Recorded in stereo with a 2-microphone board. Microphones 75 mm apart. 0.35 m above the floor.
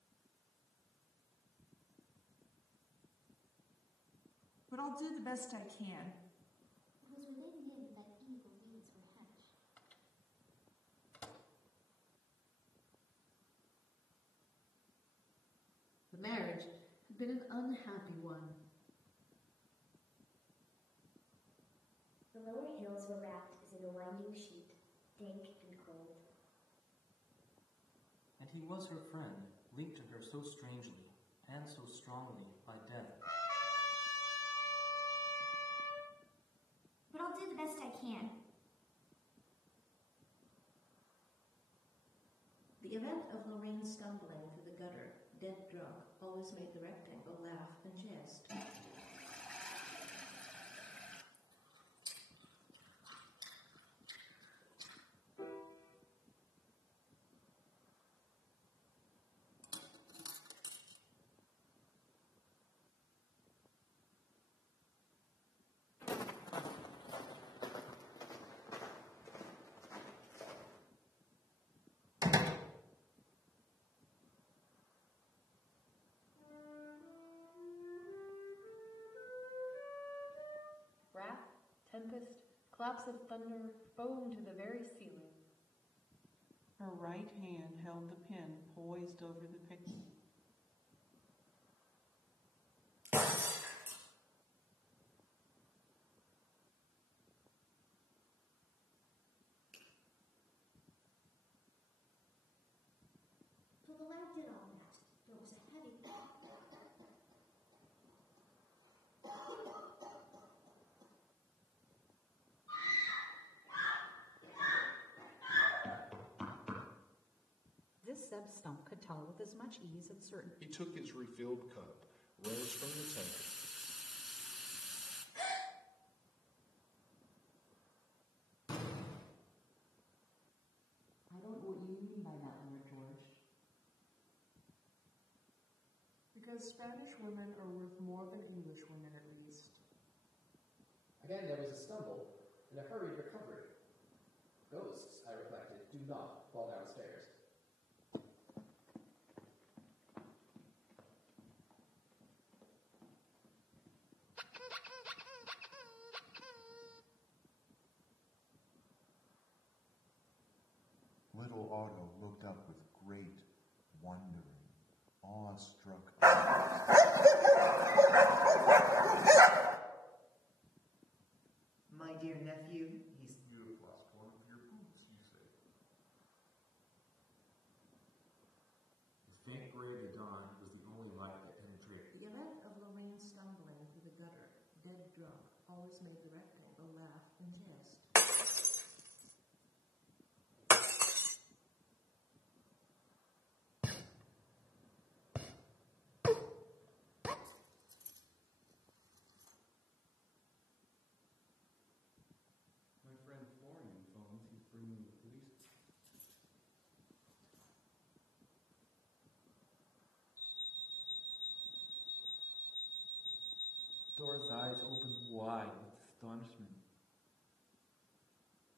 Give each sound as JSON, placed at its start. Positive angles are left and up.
{"t": 4.7, "sound": "a woman speaking", "side_deg": 60, "distance_m": 2.5}
{"t": 7.0, "sound": "a woman speaking", "side_deg": -65, "distance_m": 2.5}
{"t": 9.8, "sound": "a microwave", "side_deg": 25, "distance_m": 1.8}
{"t": 16.1, "sound": "a woman speaking", "side_deg": 60, "distance_m": 3.0}
{"t": 22.3, "sound": "a woman speaking", "side_deg": 35, "distance_m": 7.0}
{"t": 28.4, "sound": "a man speaking", "side_deg": 65, "distance_m": 2.5}
{"t": 33.2, "sound": "a trumpet", "side_deg": 50, "distance_m": 4.0}
{"t": 37.1, "sound": "a woman speaking", "side_deg": 10, "distance_m": 3.0}
{"t": 42.8, "sound": "a woman speaking", "side_deg": 50, "distance_m": 4.5}
{"t": 48.5, "sound": "a toilet flushing", "side_deg": 15, "distance_m": 1.6}
{"t": 51.3, "sound": "chewing", "side_deg": -75, "distance_m": 7.0}
{"t": 55.4, "sound": "a piano", "side_deg": 55, "distance_m": 1.3}
{"t": 59.6, "sound": "a dropped coin", "side_deg": -70, "distance_m": 1.2}
{"t": 66.0, "sound": "footsteps", "side_deg": 40, "distance_m": 1.5}
{"t": 72.2, "sound": "a door slam", "side_deg": -65, "distance_m": 1.6}
{"t": 76.4, "sound": "a flute", "side_deg": 80, "distance_m": 4.0}
{"t": 81.1, "sound": "a woman speaking", "side_deg": 20, "distance_m": 1.7}
{"t": 86.8, "sound": "a woman speaking", "side_deg": -10, "distance_m": 1.9}
{"t": 89.9, "sound": "a snare drum", "side_deg": 70, "distance_m": 5.5}
{"t": 93.0, "sound": "breaking glass", "side_deg": -25, "distance_m": 5.5}
{"t": 99.7, "sound": "a finger snap", "side_deg": 0, "distance_m": 7.0}
{"t": 103.8, "sound": "a woman speaking", "side_deg": 75, "distance_m": 6.0}
{"t": 106.0, "sound": "a cough", "side_deg": -60, "distance_m": 7.5}
{"t": 112.7, "sound": "a scream", "side_deg": 70, "distance_m": 9.0}
{"t": 115.8, "sound": "knocking", "side_deg": 0, "distance_m": 5.5}
{"t": 118.0, "sound": "a woman speaking", "side_deg": 20, "distance_m": 1.0}
{"t": 120.6, "sound": "a man speaking", "side_deg": 10, "distance_m": 1.5}
{"t": 122.4, "sound": "frying", "side_deg": -5, "distance_m": 1.8}
{"t": 125.3, "sound": "a gasp", "side_deg": 70, "distance_m": 4.0}
{"t": 128.7, "sound": "an explosion", "side_deg": 75, "distance_m": 2.0}
{"t": 131.3, "sound": "a woman speaking", "side_deg": 55, "distance_m": 3.0}
{"t": 136.3, "sound": "a woman speaking", "side_deg": -50, "distance_m": 2.5}
{"t": 141.2, "sound": "a man speaking", "side_deg": -30, "distance_m": 8.5}
{"t": 148.1, "sound": "running footsteps", "side_deg": 55, "distance_m": 0.6}
{"t": 154.4, "sound": "a squeak", "side_deg": -20, "distance_m": 0.8}
{"t": 161.3, "sound": "a man speaking", "side_deg": 60, "distance_m": 1.5}
{"t": 166.2, "sound": "a dog barking", "side_deg": -50, "distance_m": 0.9}
{"t": 171.9, "sound": "a man speaking", "side_deg": 10, "distance_m": 5.0}
{"t": 173.4, "sound": "a man speaking", "side_deg": 55, "distance_m": 4.0}
{"t": 179.3, "sound": "a man speaking", "side_deg": -75, "distance_m": 4.5}
{"t": 182.1, "sound": "a woman speaking", "side_deg": -45, "distance_m": 3.5}
{"t": 188.2, "sound": "breaking glass", "side_deg": -30, "distance_m": 0.5}
{"t": 193.8, "sound": "a pop", "side_deg": -20, "distance_m": 1.0}
{"t": 197.4, "sound": "keys jangling", "side_deg": -65, "distance_m": 2.0}
{"t": 203.0, "sound": "a man speaking", "side_deg": 0, "distance_m": 6.0}
{"t": 205.6, "sound": "keys jangling", "side_deg": 5, "distance_m": 7.0}
{"t": 210.4, "sound": "an alarm", "side_deg": -40, "distance_m": 1.8}
{"t": 214.2, "sound": "a man speaking", "side_deg": -5, "distance_m": 2.5}